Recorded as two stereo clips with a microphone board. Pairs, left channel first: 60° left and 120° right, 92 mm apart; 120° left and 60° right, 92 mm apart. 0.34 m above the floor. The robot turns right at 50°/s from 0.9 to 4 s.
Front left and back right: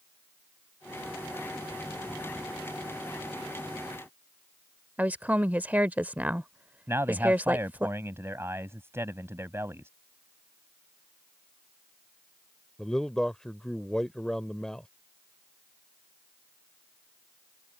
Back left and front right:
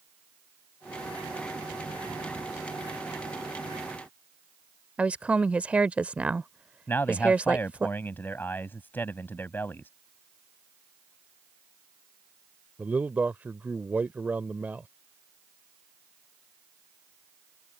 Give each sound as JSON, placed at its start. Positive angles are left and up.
{"t": 5.0, "sound": "a woman speaking", "azimuth_deg": -100}
{"t": 6.9, "sound": "a man speaking", "azimuth_deg": -175}
{"t": 12.8, "sound": "a man speaking", "azimuth_deg": -15}